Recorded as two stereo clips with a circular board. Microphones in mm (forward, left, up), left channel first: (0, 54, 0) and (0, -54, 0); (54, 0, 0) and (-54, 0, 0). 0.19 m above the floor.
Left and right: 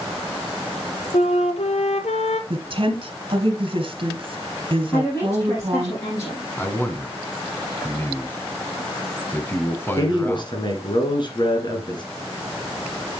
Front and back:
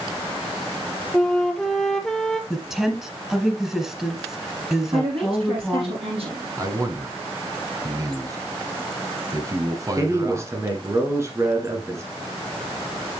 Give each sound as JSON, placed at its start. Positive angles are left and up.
{"t": 1.1, "sound": "a flute", "azimuth_deg": 85, "distance_m": 0.8}
{"t": 2.5, "sound": "a woman speaking", "azimuth_deg": -95, "distance_m": 1.8}
{"t": 4.9, "sound": "a woman speaking", "azimuth_deg": 150, "distance_m": 6.0}
{"t": 6.6, "sound": "a man speaking", "azimuth_deg": 145, "distance_m": 1.3}
{"t": 10.0, "sound": "a man speaking", "azimuth_deg": 120, "distance_m": 2.5}